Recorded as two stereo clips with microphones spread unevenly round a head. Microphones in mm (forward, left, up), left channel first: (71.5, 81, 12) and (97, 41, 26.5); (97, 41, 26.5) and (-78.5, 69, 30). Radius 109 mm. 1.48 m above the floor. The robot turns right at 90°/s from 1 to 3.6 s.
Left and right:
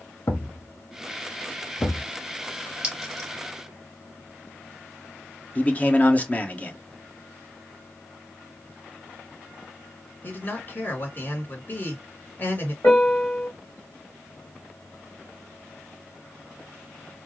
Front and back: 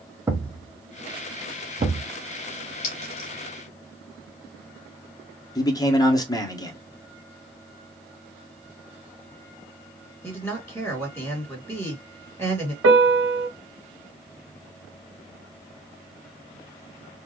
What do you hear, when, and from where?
0.3 s a thud: 115° left, 1.1 m; by 2.1 s 145° right, 1.1 m
2.8 s a clink: 5° right, 1.9 m; by 3.3 s 35° left, 1.9 m
5.5 s a man speaking: 60° left, 1.4 m
10.2 s a man speaking: 70° left, 2.5 m
12.8 s a piano: 170° right, 1.4 m